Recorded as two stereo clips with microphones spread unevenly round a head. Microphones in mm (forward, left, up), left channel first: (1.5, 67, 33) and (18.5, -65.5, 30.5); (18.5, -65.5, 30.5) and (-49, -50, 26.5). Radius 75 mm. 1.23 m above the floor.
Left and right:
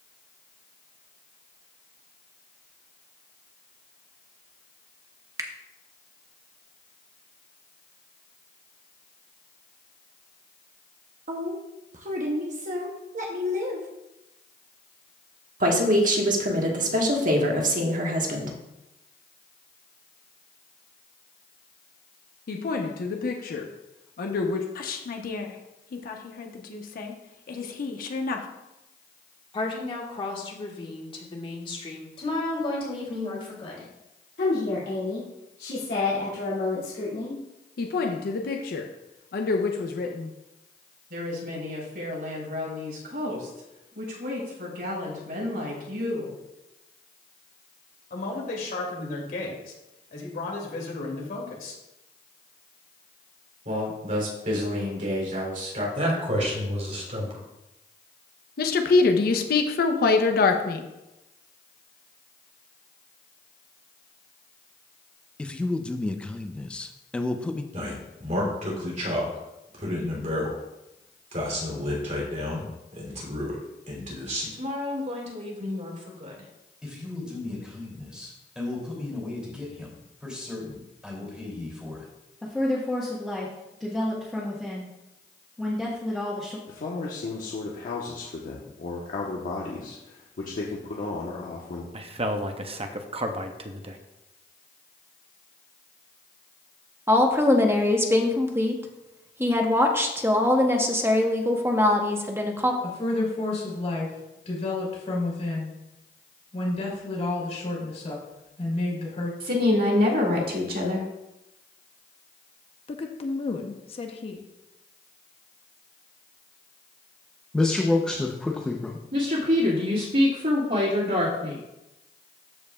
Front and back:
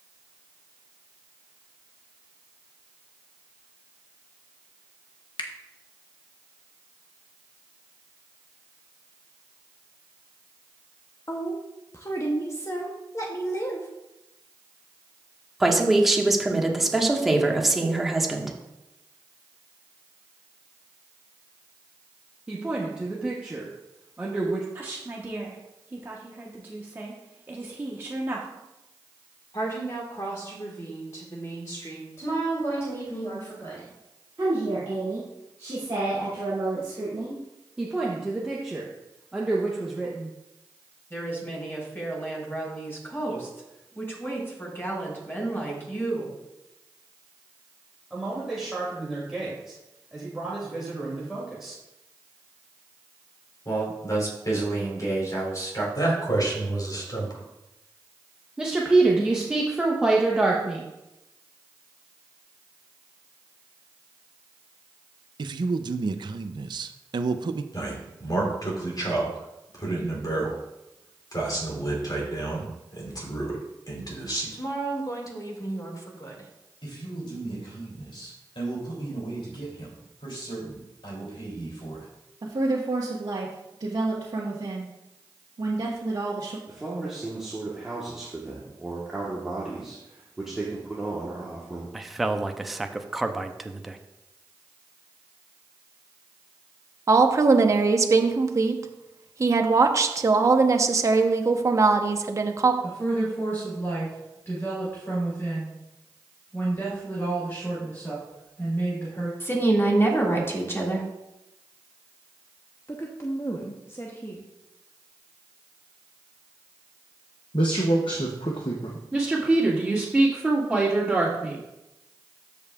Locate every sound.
5.4 s a finger snap: 15° right, 0.8 m
11.3 s a woman speaking: 60° right, 0.9 m
15.6 s a woman speaking: 110° right, 1.5 m
22.5 s a woman speaking: 90° left, 0.8 m
24.8 s a woman speaking: 100° left, 1.1 m
29.5 s a woman speaking: 45° left, 1.7 m
32.2 s a woman speaking: 50° left, 3 m
34.4 s a woman speaking: 105° left, 2.5 m
37.8 s a woman speaking: 80° left, 0.7 m
41.1 s a woman speaking: 75° right, 4.5 m
48.1 s a man speaking: 80° left, 2.5 m
53.6 s a man speaking: 50° right, 3.5 m
56.0 s a man speaking: 45° right, 2.5 m
58.6 s a woman speaking: 80° left, 0.8 m
65.4 s a man speaking: straight behind, 0.6 m
67.7 s a man speaking: 45° right, 3 m
74.5 s a woman speaking: 50° right, 2.5 m
76.8 s a man speaking: straight ahead, 3 m
82.4 s a woman speaking: 175° right, 1.3 m
86.7 s a man speaking: 85° left, 1.1 m
91.9 s a man speaking: 110° right, 0.6 m
97.1 s a woman speaking: 155° right, 0.9 m
102.8 s a woman speaking: 55° left, 3.5 m
109.4 s a woman speaking: 70° right, 2 m
112.9 s a woman speaking: 50° left, 0.8 m
117.5 s a man speaking: 15° left, 0.7 m
119.1 s a woman speaking: 110° right, 2 m